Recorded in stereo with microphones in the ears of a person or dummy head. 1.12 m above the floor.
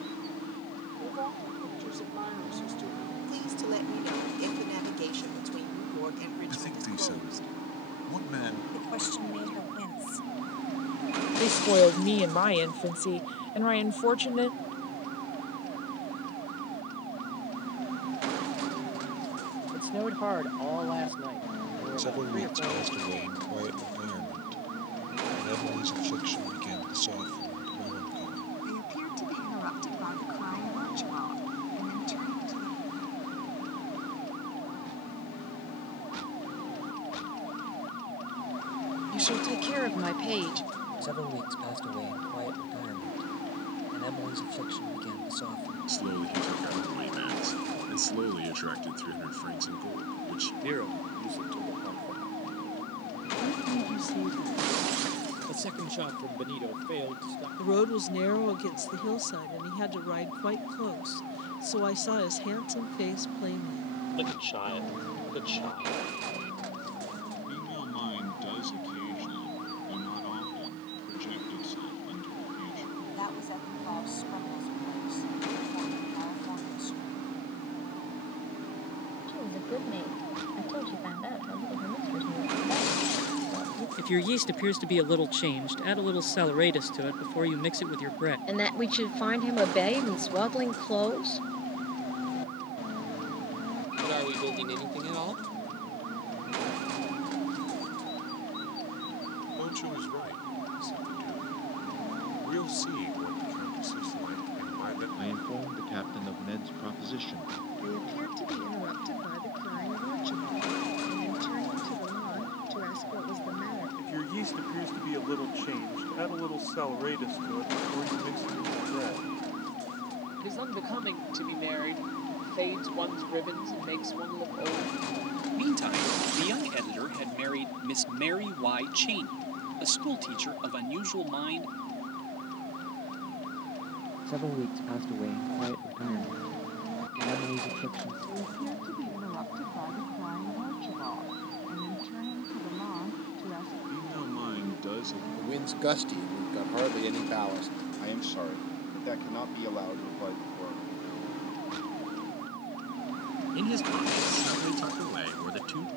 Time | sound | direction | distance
1.0 | a woman speaking | 30° right (ahead or behind) | ?
3.3 | a woman speaking | 85° right | ?
6.5 | a man speaking | 80° left | ?
8.7 | a woman speaking | 45° left (ahead or behind) | ?
11.4 | a woman speaking | 35° left (ahead or behind) | ?
19.7 | a man speaking | 5° right (ahead or behind) | ?
22.0 | a man speaking | 40° right (ahead or behind) | ?
28.6 | a woman speaking | 85° left | ?
39.1 | a woman speaking | 5° right (ahead or behind) | ?
41.0 | a man speaking | 25° left (ahead or behind) | ?
45.9 | a man speaking | 85° right | ?
50.6 | a man speaking | 35° right (ahead or behind) | ?
53.3 | a woman speaking | 55° left (ahead or behind) | ?
55.5 | a man speaking | 45° right (ahead or behind) | ?
57.6 | a woman speaking | 60° left (ahead or behind) | ?
64.2 | a man speaking | 30° left (ahead or behind) | ?
67.5 | a man speaking | 40° left (ahead or behind) | ?
73.2 | a woman speaking | 25° left (ahead or behind) | ?
79.3 | a woman speaking | 10° left (ahead or behind) | ?
84.0 | a man speaking | 40° left (ahead or behind) | ?
88.5 | a woman speaking | 5° left (ahead or behind) | ?
94.0 | a man speaking | 30° right (ahead or behind) | ?
99.6 | a man speaking | 90° left | ?
105.2 | a man speaking | centre (ahead or behind) | ?
107.8 | a woman speaking | 50° left (ahead or behind) | ?
114.0 | a man speaking | 15° left (ahead or behind) | ?
120.4 | a woman speaking | 20° right (ahead or behind) | ?
125.6 | a man speaking | 50° right (ahead or behind) | ?
134.3 | a man speaking | 5° right (ahead or behind) | ?
138.3 | a woman speaking | 5° right (ahead or behind) | ?
143.9 | a man speaking | 15° right (ahead or behind) | ?
145.4 | a man speaking | 30° right (ahead or behind) | ?
148.0 | a man speaking | 20° left (ahead or behind) | ?
153.5 | a man speaking | 85° right | ?